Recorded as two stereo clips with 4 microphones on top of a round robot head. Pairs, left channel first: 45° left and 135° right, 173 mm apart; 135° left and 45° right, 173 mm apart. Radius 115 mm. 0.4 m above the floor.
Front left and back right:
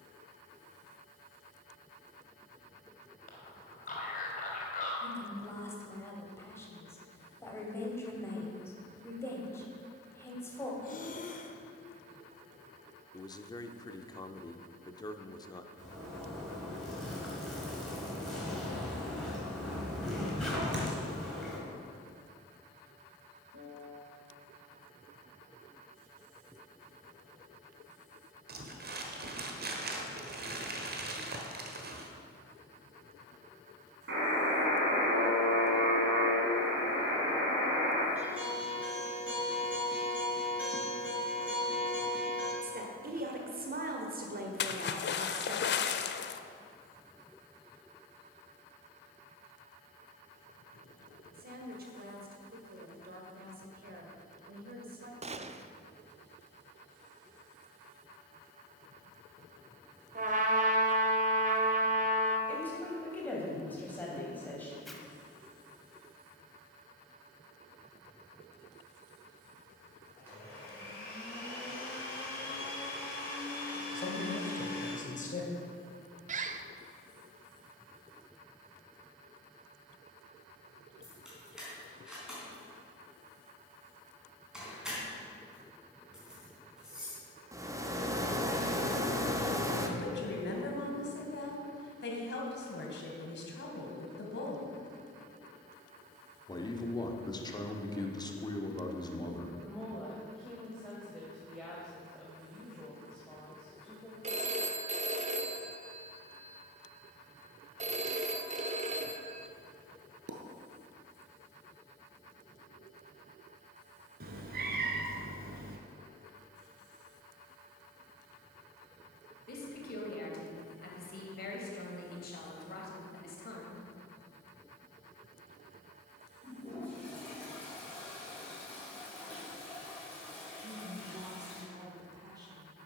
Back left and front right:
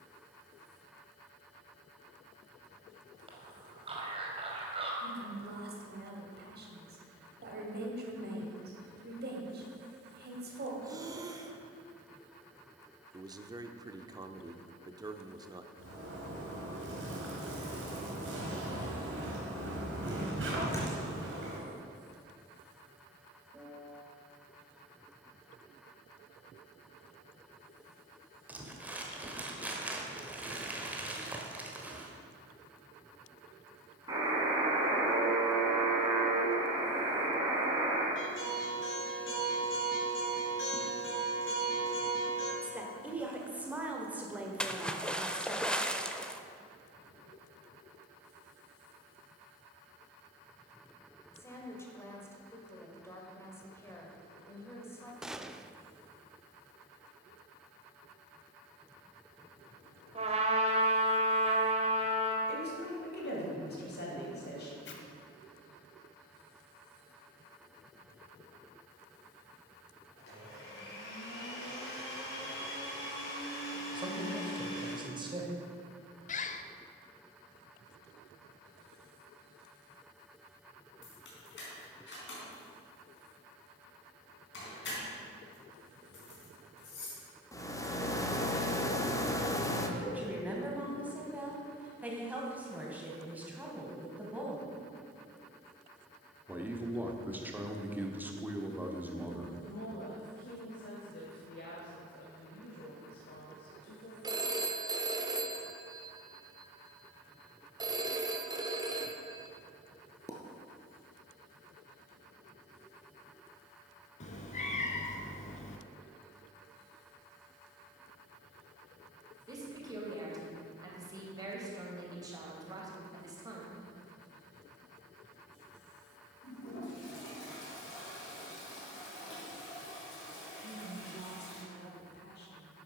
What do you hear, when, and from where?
3.3 s a man speaking: 10° left, 3 m
5.0 s a woman speaking: 30° right, 2.5 m
10.8 s breathing: 20° left, 1.2 m
13.1 s a man speaking: straight ahead, 0.8 m
15.8 s a zipper: 45° right, 4.5 m
20.7 s a thud: 150° right, 2.5 m
23.5 s a piano: 130° right, 5.5 m
28.5 s crumpling: 125° right, 1.5 m
34.1 s a buzzer: 115° right, 4 m
38.1 s a guitar: 145° left, 4.5 m
42.6 s a woman speaking: 125° right, 1.5 m
44.6 s a splash: 50° left, 0.7 m
51.3 s a woman speaking: 150° right, 2 m
55.2 s a gunshot: 130° right, 0.6 m
60.1 s a trumpet: 95° right, 1.5 m
62.5 s a woman speaking: 125° left, 3.5 m
64.8 s a zipper: 135° left, 1.3 m
70.2 s a blender: 125° left, 4 m
74.0 s a man speaking: 15° left, 2.5 m
76.3 s a bird: straight behind, 0.6 m
81.0 s keys jangling: 140° left, 4 m
87.5 s a rattle: straight behind, 1.2 m
90.0 s a woman speaking: 35° left, 2.5 m
96.5 s a man speaking: 20° left, 1.5 m
99.6 s a woman speaking: 130° left, 2 m
104.2 s a phone ringing: 105° right, 1.1 m
110.3 s a pop: 150° right, 1.3 m
114.2 s a cat meowing: 175° right, 1.0 m
119.5 s a woman speaking: 20° left, 3 m
126.4 s a toilet flushing: 125° left, 4 m
130.6 s a woman speaking: 155° left, 3 m